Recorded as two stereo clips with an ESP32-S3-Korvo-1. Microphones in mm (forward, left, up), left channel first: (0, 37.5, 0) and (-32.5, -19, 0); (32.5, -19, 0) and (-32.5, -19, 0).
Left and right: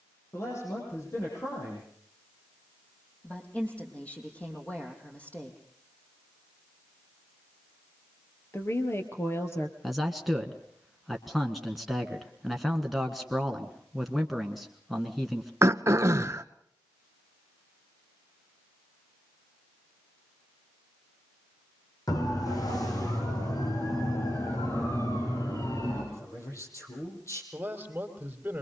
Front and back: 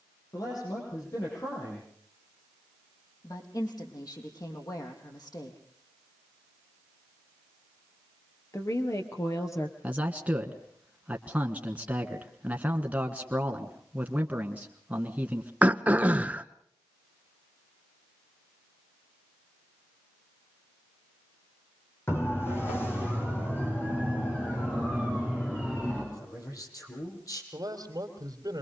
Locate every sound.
0.3 s a man speaking: 20° left, 6.5 m
3.2 s a woman speaking: 5° right, 4 m
8.5 s a woman speaking: 20° left, 2.5 m
9.8 s a man speaking: 150° left, 1.3 m
15.6 s throat clearing: 120° right, 0.6 m
22.1 s a siren: 50° left, 4.5 m; by 26.0 s 65° left, 8 m
26.1 s a man speaking: 20° left, 5 m
27.5 s a man speaking: 175° left, 3 m